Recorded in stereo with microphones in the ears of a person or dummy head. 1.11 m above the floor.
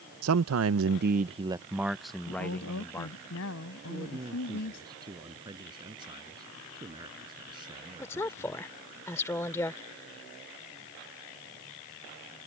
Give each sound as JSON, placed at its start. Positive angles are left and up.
{"t": 0.2, "sound": "a man speaking", "side_deg": -75}
{"t": 2.3, "sound": "a woman speaking", "side_deg": 80}
{"t": 3.8, "sound": "a man speaking", "side_deg": -20}
{"t": 8.0, "sound": "a woman speaking", "side_deg": 15}